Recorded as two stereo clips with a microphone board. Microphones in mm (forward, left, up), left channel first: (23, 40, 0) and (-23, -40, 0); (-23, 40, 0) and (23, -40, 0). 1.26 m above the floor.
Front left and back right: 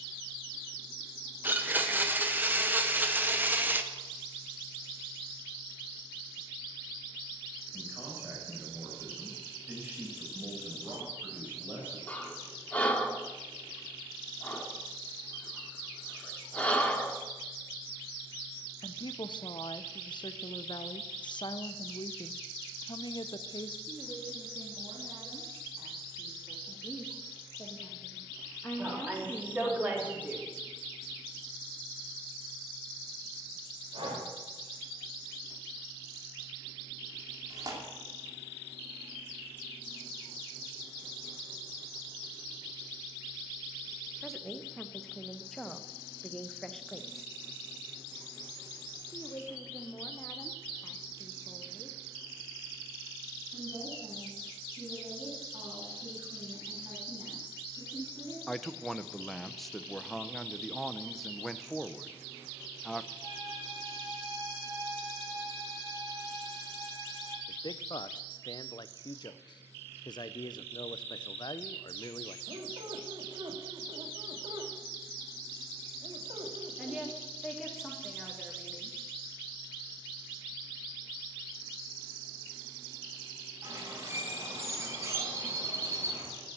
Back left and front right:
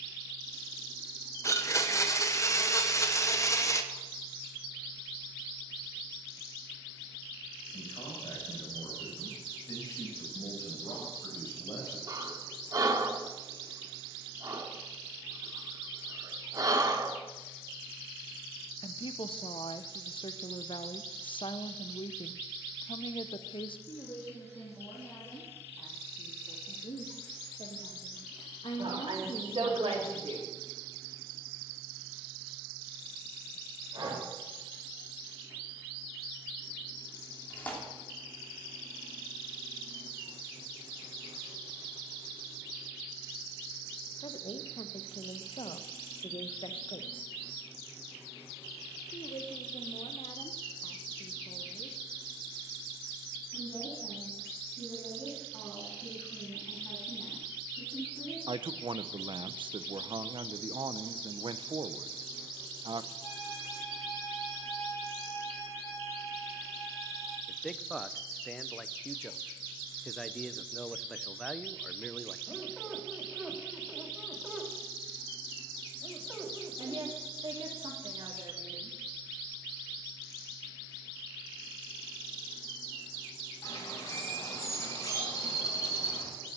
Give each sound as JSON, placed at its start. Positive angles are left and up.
{"t": 1.4, "sound": "a blender", "azimuth_deg": 170, "distance_m": 1.0}
{"t": 7.7, "sound": "a man speaking", "azimuth_deg": 165, "distance_m": 6.5}
{"t": 12.1, "sound": "breathing", "azimuth_deg": -15, "distance_m": 1.3}
{"t": 18.8, "sound": "a woman speaking", "azimuth_deg": 95, "distance_m": 0.7}
{"t": 23.9, "sound": "a woman speaking", "azimuth_deg": 170, "distance_m": 2.5}
{"t": 26.7, "sound": "a woman speaking", "azimuth_deg": 130, "distance_m": 2.0}
{"t": 28.8, "sound": "a woman speaking", "azimuth_deg": -45, "distance_m": 3.0}
{"t": 33.9, "sound": "breathing", "azimuth_deg": -95, "distance_m": 5.0}
{"t": 37.5, "sound": "tearing paper", "azimuth_deg": -170, "distance_m": 3.0}
{"t": 44.2, "sound": "a woman speaking", "azimuth_deg": 145, "distance_m": 0.8}
{"t": 49.1, "sound": "a woman speaking", "azimuth_deg": 120, "distance_m": 0.9}
{"t": 53.5, "sound": "a woman speaking", "azimuth_deg": 175, "distance_m": 7.5}
{"t": 58.5, "sound": "a man speaking", "azimuth_deg": -30, "distance_m": 0.6}
{"t": 63.2, "sound": "a violin", "azimuth_deg": -175, "distance_m": 7.0}
{"t": 67.5, "sound": "a man speaking", "azimuth_deg": 35, "distance_m": 0.6}
{"t": 72.5, "sound": "a squeak", "azimuth_deg": -145, "distance_m": 1.9}
{"t": 76.8, "sound": "a woman speaking", "azimuth_deg": -30, "distance_m": 3.0}
{"t": 83.6, "sound": "a bird", "azimuth_deg": 180, "distance_m": 7.5}